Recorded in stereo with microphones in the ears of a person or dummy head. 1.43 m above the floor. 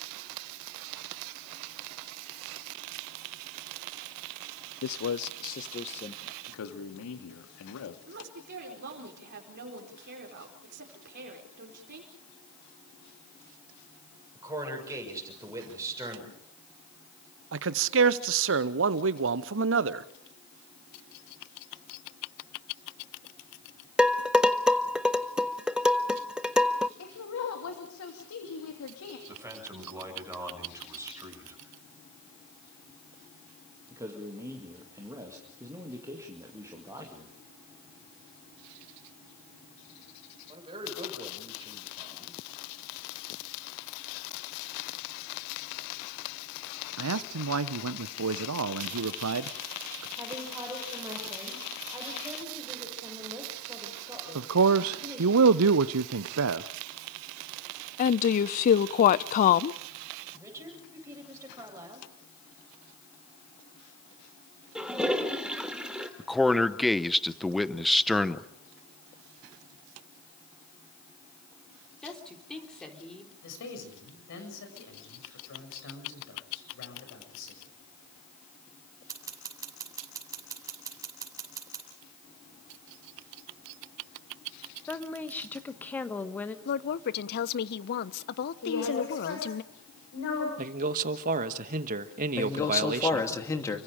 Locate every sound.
4.8 s a man speaking: 65° left (ahead or behind), 0.7 m; by 6.4 s 30° left (ahead or behind), 1.9 m
6.5 s a man speaking: 80° left, 2 m
8.1 s a woman speaking: 55° right (ahead or behind), 4.5 m
14.3 s a man speaking: 15° right (ahead or behind), 7 m
17.5 s a man speaking: 60° right (ahead or behind), 0.8 m
24.0 s dishes clattering: 5° right (ahead or behind), 0.6 m
27.0 s a woman speaking: 80° left, 2.5 m
29.3 s a man speaking: 15° right (ahead or behind), 6.5 m
33.9 s a man speaking: 15° right (ahead or behind), 2 m
40.5 s a man speaking: 25° right (ahead or behind), 5.5 m
47.0 s a man speaking: 90° right, 0.7 m
50.2 s a woman speaking: 15° right (ahead or behind), 5 m
54.4 s a man speaking: 75° right (ahead or behind), 0.7 m
58.0 s a woman speaking: 40° left (ahead or behind), 0.6 m
60.3 s a woman speaking: 15° right (ahead or behind), 8.5 m
64.8 s a toilet flushing: 5° right (ahead or behind), 1.9 m
66.2 s a man speaking: centre (ahead or behind), 0.8 m
72.0 s a woman speaking: 5° left (ahead or behind), 4 m
73.4 s a man speaking: 65° left (ahead or behind), 7 m
79.1 s scissors: 20° right (ahead or behind), 6.5 m
84.9 s a woman speaking: 10° left (ahead or behind), 1.1 m
86.7 s a woman speaking: 55° left (ahead or behind), 0.9 m
88.6 s a woman speaking: 70° left (ahead or behind), 6.5 m
90.6 s a man speaking: 45° right (ahead or behind), 1.3 m
92.3 s a man speaking: 20° left (ahead or behind), 3 m